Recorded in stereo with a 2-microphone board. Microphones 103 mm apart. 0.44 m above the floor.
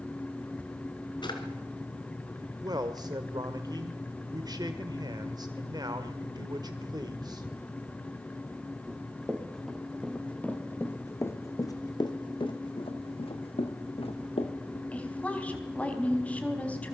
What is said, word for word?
"Well," said Ronicky, "we've shaken hands, and now you can do what you please." A flash of lightning showed us to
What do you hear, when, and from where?
1.2 s a drawer: 50° left (ahead or behind), 3 m
2.6 s a man speaking: 45° right (ahead or behind), 1.2 m
8.9 s running footsteps: 5° right (ahead or behind), 3.5 m; by 14.8 s 75° left (ahead or behind), 3 m
14.9 s a woman speaking: 15° left (ahead or behind), 3.5 m